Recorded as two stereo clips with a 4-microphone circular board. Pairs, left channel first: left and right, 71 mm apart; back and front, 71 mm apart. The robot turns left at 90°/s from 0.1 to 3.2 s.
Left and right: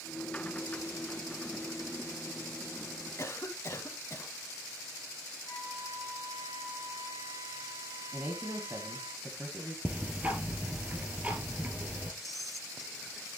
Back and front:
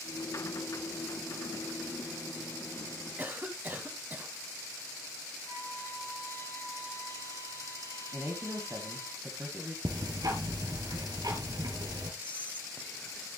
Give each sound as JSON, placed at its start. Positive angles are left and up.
{"t": 3.2, "sound": "a cough", "azimuth_deg": 55, "distance_m": 1.5}
{"t": 5.4, "sound": "a violin", "azimuth_deg": -145, "distance_m": 9.0}
{"t": 8.1, "sound": "a man speaking", "azimuth_deg": -35, "distance_m": 1.6}
{"t": 9.8, "sound": "ticking", "azimuth_deg": -20, "distance_m": 2.0}
{"t": 12.2, "sound": "whispering", "azimuth_deg": 175, "distance_m": 0.9}